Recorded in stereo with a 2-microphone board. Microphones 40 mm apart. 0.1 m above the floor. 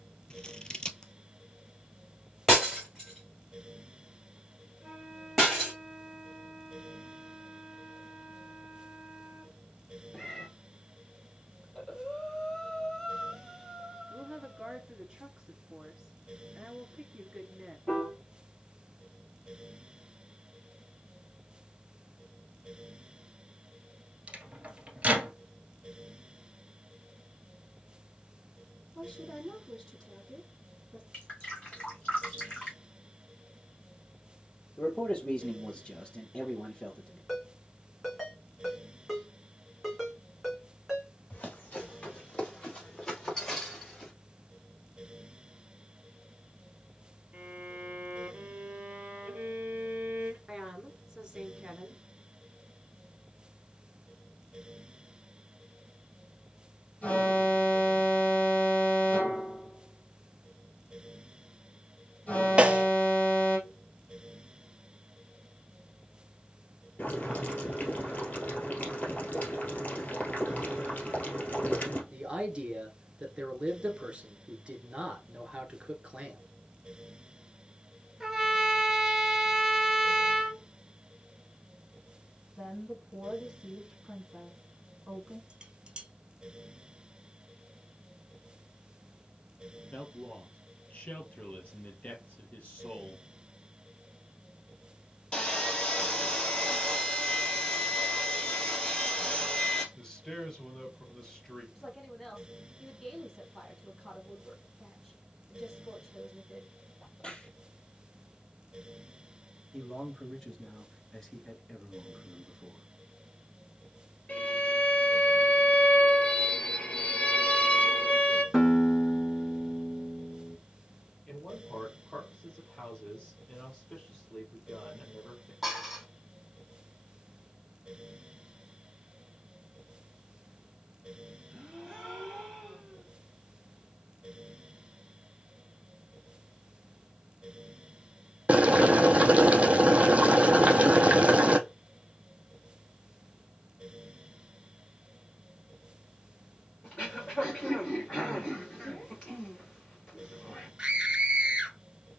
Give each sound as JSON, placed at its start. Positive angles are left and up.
{"t": 0.3, "sound": "scissors", "side_deg": 25, "distance_m": 0.5}
{"t": 2.5, "sound": "breaking glass", "side_deg": 10, "distance_m": 2.5}
{"t": 4.8, "sound": "a flute", "side_deg": -20, "distance_m": 1.7}
{"t": 10.1, "sound": "a cat meowing", "side_deg": 15, "distance_m": 0.6}
{"t": 11.6, "sound": "breathing", "side_deg": 15, "distance_m": 1.6}
{"t": 14.1, "sound": "a woman speaking", "side_deg": -20, "distance_m": 1.1}
{"t": 17.9, "sound": "a piano", "side_deg": 25, "distance_m": 3.5}
{"t": 24.3, "sound": "a microwave", "side_deg": -35, "distance_m": 1.5}
{"t": 28.9, "sound": "a woman speaking", "side_deg": 5, "distance_m": 3.5}
{"t": 31.1, "sound": "dripping", "side_deg": 30, "distance_m": 3.0}
{"t": 34.8, "sound": "a man speaking", "side_deg": 20, "distance_m": 1.5}
{"t": 37.3, "sound": "a ringtone", "side_deg": 5, "distance_m": 2.5}
{"t": 41.3, "sound": "running footsteps", "side_deg": 40, "distance_m": 2.5}
{"t": 47.3, "sound": "a violin", "side_deg": -40, "distance_m": 0.7}
{"t": 50.5, "sound": "a woman speaking", "side_deg": -15, "distance_m": 1.2}
{"t": 57.0, "sound": "an alarm", "side_deg": 40, "distance_m": 2.5}
{"t": 62.6, "sound": "a snare drum", "side_deg": -35, "distance_m": 0.6}
{"t": 67.0, "sound": "boiling", "side_deg": 40, "distance_m": 1.8}
{"t": 72.1, "sound": "a man speaking", "side_deg": -30, "distance_m": 1.2}
{"t": 78.2, "sound": "a trumpet", "side_deg": -10, "distance_m": 1.1}
{"t": 82.6, "sound": "a woman speaking", "side_deg": 5, "distance_m": 3.0}
{"t": 85.5, "sound": "dishes clattering", "side_deg": -20, "distance_m": 1.5}
{"t": 89.8, "sound": "a man speaking", "side_deg": 40, "distance_m": 2.5}
{"t": 95.3, "sound": "sawing", "side_deg": 25, "distance_m": 1.5}
{"t": 100.0, "sound": "a man speaking", "side_deg": 15, "distance_m": 2.0}
{"t": 101.8, "sound": "a woman speaking", "side_deg": 5, "distance_m": 3.0}
{"t": 107.0, "sound": "a crack", "side_deg": 25, "distance_m": 0.8}
{"t": 109.7, "sound": "a man speaking", "side_deg": 5, "distance_m": 1.3}
{"t": 114.3, "sound": "a violin", "side_deg": 35, "distance_m": 1.8}
{"t": 118.5, "sound": "a guitar", "side_deg": 5, "distance_m": 3.0}
{"t": 121.3, "sound": "a man speaking", "side_deg": 25, "distance_m": 3.0}
{"t": 125.6, "sound": "dishes clattering", "side_deg": 0, "distance_m": 2.5}
{"t": 131.5, "sound": "a gasp", "side_deg": -10, "distance_m": 1.8}
{"t": 138.5, "sound": "boiling", "side_deg": -40, "distance_m": 0.6}
{"t": 146.8, "sound": "throat clearing", "side_deg": 25, "distance_m": 3.0}
{"t": 150.8, "sound": "a scream", "side_deg": -20, "distance_m": 1.2}